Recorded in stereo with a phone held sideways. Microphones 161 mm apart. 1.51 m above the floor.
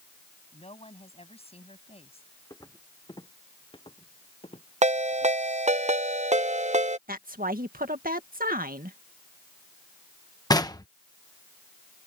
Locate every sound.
0.5 s a woman speaking: 40° left (ahead or behind)
2.5 s footsteps: 20° left (ahead or behind); by 5.3 s 40° left (ahead or behind)
4.8 s a ringtone: 45° right (ahead or behind)
7.1 s a woman speaking: 65° right (ahead or behind)
10.5 s knocking: 25° left (ahead or behind)